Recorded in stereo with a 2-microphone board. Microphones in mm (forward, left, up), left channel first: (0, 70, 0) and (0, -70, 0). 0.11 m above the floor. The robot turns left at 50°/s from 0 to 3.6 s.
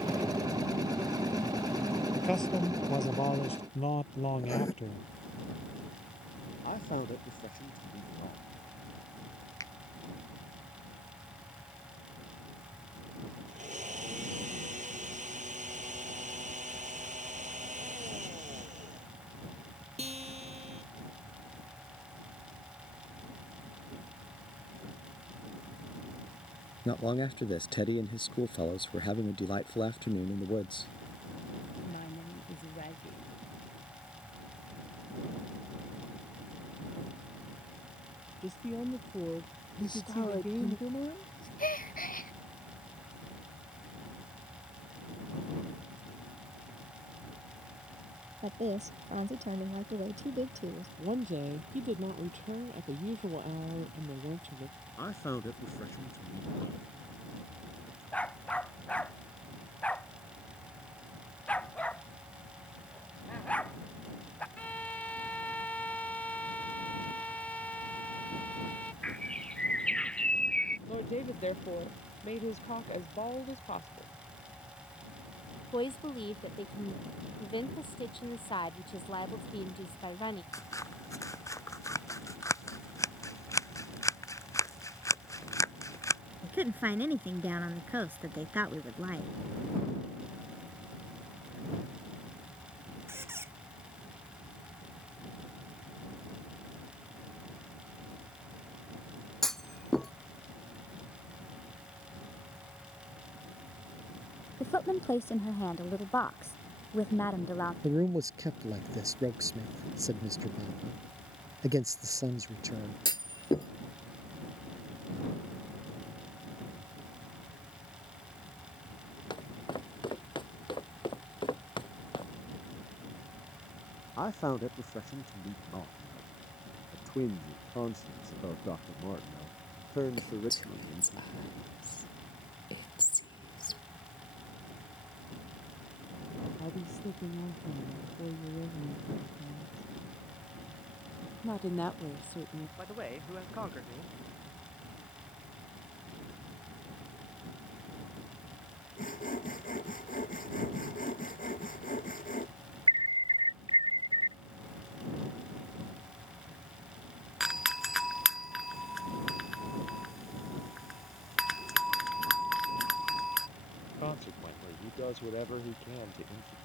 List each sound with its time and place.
2.1 s a man speaking: 170° right; by 5.1 s 115° left
4.4 s writing: 25° left (ahead or behind)
6.6 s a man speaking: 75° left (ahead or behind)
9.6 s a finger snap: 25° left (ahead or behind)
13.5 s a blender: 65° right (ahead or behind)
20.0 s a guitar: 50° right (ahead or behind)
26.9 s a man speaking: 35° left (ahead or behind)
31.8 s a woman speaking: 70° left (ahead or behind)
38.4 s a woman speaking: centre (ahead or behind)
39.8 s a woman speaking: 35° left (ahead or behind)
41.6 s a gasp: 80° left
48.4 s a woman speaking: 55° right (ahead or behind)
51.0 s a woman speaking: 60° right (ahead or behind)
55.0 s a man speaking: 20° left (ahead or behind)
58.1 s a dog barking: 10° left (ahead or behind)
64.6 s a violin: 10° left (ahead or behind)
69.0 s a bird: 5° left (ahead or behind)
70.9 s a woman speaking: 55° left (ahead or behind)
75.7 s a woman speaking: 35° left (ahead or behind)
80.5 s scissors: 20° left (ahead or behind)
86.4 s a woman speaking: 15° right (ahead or behind)
93.1 s a squeak: 15° right (ahead or behind)
99.4 s a clunk: 5° left (ahead or behind)
104.6 s a woman speaking: 15° left (ahead or behind)
107.8 s a man speaking: 25° right (ahead or behind)
113.0 s a clunk: 30° left (ahead or behind)
119.3 s footsteps: 35° left (ahead or behind)
124.2 s a man speaking: 20° left (ahead or behind)
130.2 s whispering: 35° left (ahead or behind)
136.6 s a woman speaking: 55° left (ahead or behind)
141.4 s a woman speaking: 10° left (ahead or behind)
142.8 s a man speaking: 5° right (ahead or behind)
149.0 s sawing: 75° left (ahead or behind)
152.9 s an alarm: 40° right (ahead or behind)
157.4 s a doorbell: centre (ahead or behind)
164.0 s a man speaking: 55° left (ahead or behind)